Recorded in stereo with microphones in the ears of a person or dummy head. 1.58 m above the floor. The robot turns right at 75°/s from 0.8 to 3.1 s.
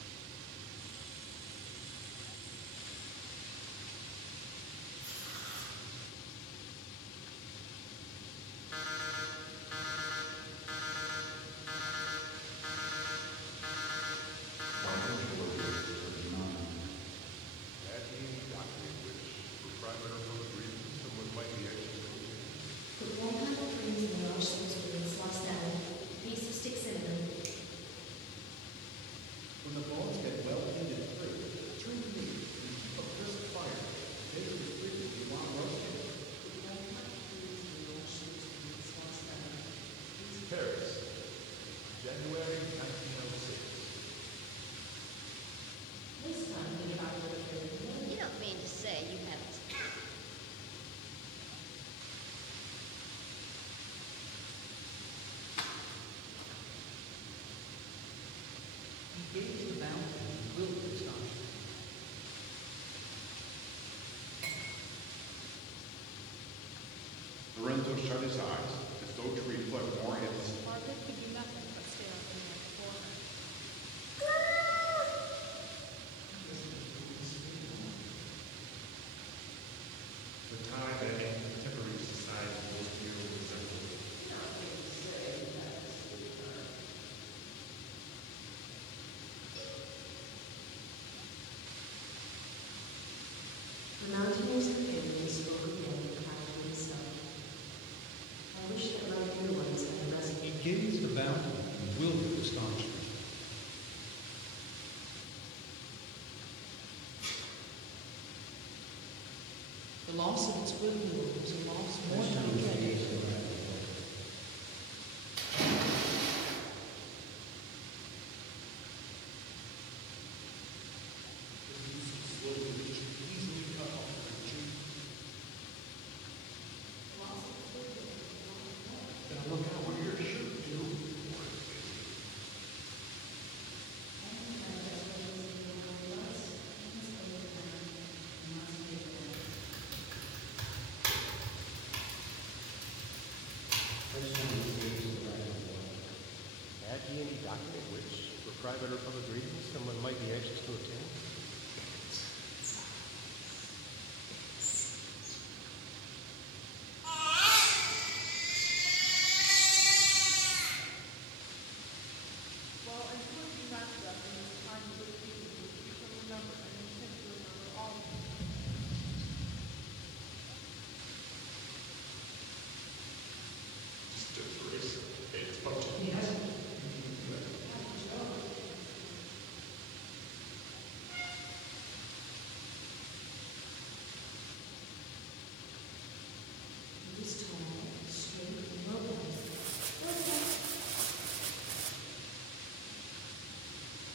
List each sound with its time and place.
5.0 s writing: 10° left (ahead or behind), 2.5 m
8.7 s an alarm clock: 10° left (ahead or behind), 1.0 m
14.8 s a man speaking: 30° left (ahead or behind), 2.5 m
17.8 s a man speaking: 10° left (ahead or behind), 1.0 m
23.0 s a woman speaking: 50° left (ahead or behind), 2.5 m
27.4 s a finger snap: 60° right (ahead or behind), 1.4 m
29.6 s a man speaking: 60° right (ahead or behind), 1.3 m
36.4 s a woman speaking: 55° left (ahead or behind), 1.0 m
40.5 s a man speaking: 25° right (ahead or behind), 0.7 m
46.2 s a woman speaking: 25° left (ahead or behind), 1.8 m
48.1 s a woman speaking: 40° right (ahead or behind), 0.5 m
49.7 s a cough: 10° left (ahead or behind), 1.7 m
55.6 s keys jangling: 30° left (ahead or behind), 0.5 m
59.1 s a man speaking: 60° right (ahead or behind), 1.1 m
64.4 s cutlery clinking: 50° right (ahead or behind), 1.6 m
67.5 s a man speaking: 5° right (ahead or behind), 1.3 m
70.6 s a woman speaking: 70° right (ahead or behind), 0.8 m
74.2 s a cat meowing: 15° left (ahead or behind), 0.9 m
76.3 s a man speaking: 75° left (ahead or behind), 2.5 m
80.5 s a man speaking: 75° right (ahead or behind), 1.5 m
84.2 s a woman speaking: 60° left (ahead or behind), 1.4 m
89.5 s a cowbell: 50° left (ahead or behind), 2.5 m
94.0 s a woman speaking: 85° left, 1.6 m
100.4 s a man speaking: 45° left (ahead or behind), 0.9 m
107.2 s dishes clattering: 40° left (ahead or behind), 1.2 m
110.1 s a woman speaking: 65° right (ahead or behind), 1.1 m
112.1 s a man speaking: 40° right (ahead or behind), 0.9 m
115.4 s a splash: 60° right (ahead or behind), 1.6 m
121.7 s a man speaking: 45° right (ahead or behind), 1.5 m
127.1 s a woman speaking: 55° left (ahead or behind), 3 m
129.3 s a man speaking: 10° left (ahead or behind), 1.7 m
134.2 s a woman speaking: 40° left (ahead or behind), 2.5 m
139.3 s typing on a keyboard: 70° right (ahead or behind), 1.9 m
144.1 s a man speaking: 10° left (ahead or behind), 1.2 m
146.8 s a man speaking: 20° left (ahead or behind), 0.6 m
151.8 s whispering: 50° left (ahead or behind), 0.5 m
157.0 s a baby crying: centre (ahead or behind), 1.9 m
162.8 s a woman speaking: 10° left (ahead or behind), 1.2 m
168.1 s tapping: 30° left (ahead or behind), 1.1 m
174.1 s a man speaking: 85° right, 2 m
176.0 s a man speaking: 60° left (ahead or behind), 2.5 m
177.6 s a woman speaking: 30° left (ahead or behind), 2 m
181.1 s a violin: 10° right (ahead or behind), 1.4 m
187.0 s a woman speaking: 75° left (ahead or behind), 1.4 m
189.3 s tearing paper: 30° right (ahead or behind), 0.5 m